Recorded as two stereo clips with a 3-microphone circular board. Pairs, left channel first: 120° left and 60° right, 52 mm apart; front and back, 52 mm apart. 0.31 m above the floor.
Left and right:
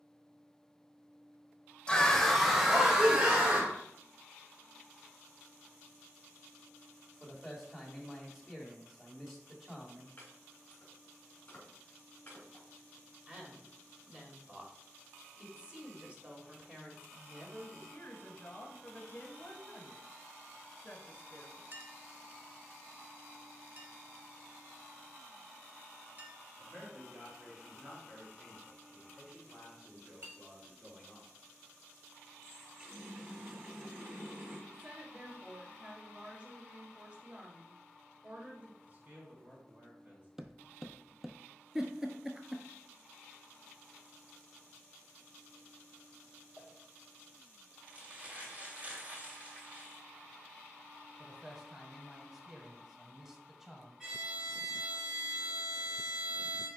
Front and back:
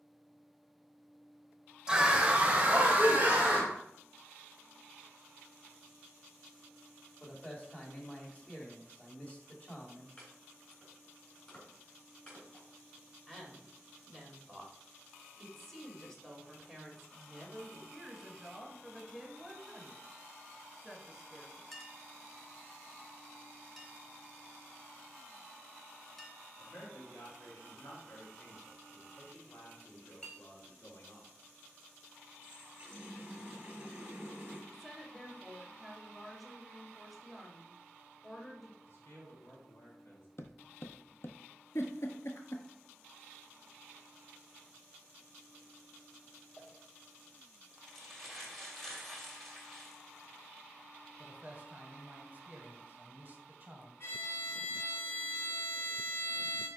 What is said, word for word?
For the first time in my experience, I missed the charm. And Nan thought, it seemed as though her parents never did. Here's a job for the Tin Woodman, said the spirit. Apparently the operation is not very painful. The patient laughs and jokes while it is going on. The Senate, therefore, having largely reinforced the army, ordered the scale of work Americans. For the first time in my experience, I missed the charm.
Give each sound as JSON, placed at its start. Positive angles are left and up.
{"t": 1.9, "sound": "a scream", "azimuth_deg": 140, "distance_m": 1.2}
{"t": 7.2, "sound": "a man speaking", "azimuth_deg": 25, "distance_m": 1.7}
{"t": 10.2, "sound": "chopping", "azimuth_deg": 55, "distance_m": 3.5}
{"t": 13.3, "sound": "a woman speaking", "azimuth_deg": -75, "distance_m": 1.4}
{"t": 17.9, "sound": "a woman speaking", "azimuth_deg": 90, "distance_m": 1.7}
{"t": 21.7, "sound": "a clink", "azimuth_deg": -85, "distance_m": 0.7}
{"t": 26.6, "sound": "a man speaking", "azimuth_deg": 25, "distance_m": 3.5}
{"t": 30.2, "sound": "a clink", "azimuth_deg": -65, "distance_m": 1.1}
{"t": 32.4, "sound": "a running tap", "azimuth_deg": -120, "distance_m": 1.6}
{"t": 34.7, "sound": "a woman speaking", "azimuth_deg": -85, "distance_m": 1.0}
{"t": 38.8, "sound": "a man speaking", "azimuth_deg": -10, "distance_m": 2.5}
{"t": 40.4, "sound": "footsteps", "azimuth_deg": 20, "distance_m": 0.5}
{"t": 41.8, "sound": "a giggle", "azimuth_deg": 20, "distance_m": 0.9}
{"t": 46.6, "sound": "crumpling", "azimuth_deg": -85, "distance_m": 1.6}
{"t": 51.2, "sound": "a man speaking", "azimuth_deg": -135, "distance_m": 1.3}
{"t": 54.0, "sound": "a violin", "azimuth_deg": 20, "distance_m": 3.0}